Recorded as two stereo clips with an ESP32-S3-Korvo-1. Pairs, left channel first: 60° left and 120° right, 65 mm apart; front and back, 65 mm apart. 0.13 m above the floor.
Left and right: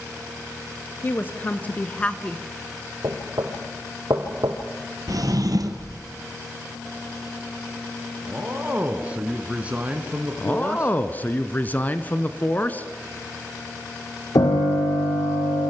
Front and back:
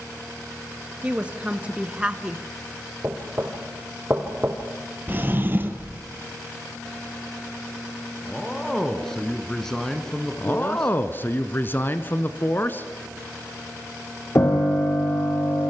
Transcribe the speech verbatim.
He was come to be happy. Oh, so you've resigned from the force? Oh, so you've resigned from the force?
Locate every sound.
1.0 s a woman speaking: 110° left, 1.7 m; by 2.5 s 125° left, 1.1 m
3.0 s knocking: 125° right, 3 m
5.1 s a drawer: 125° right, 2 m
8.2 s a man speaking: 75° right, 1.9 m
10.4 s a man speaking: 20° left, 1.3 m
14.3 s a piano: 50° left, 5 m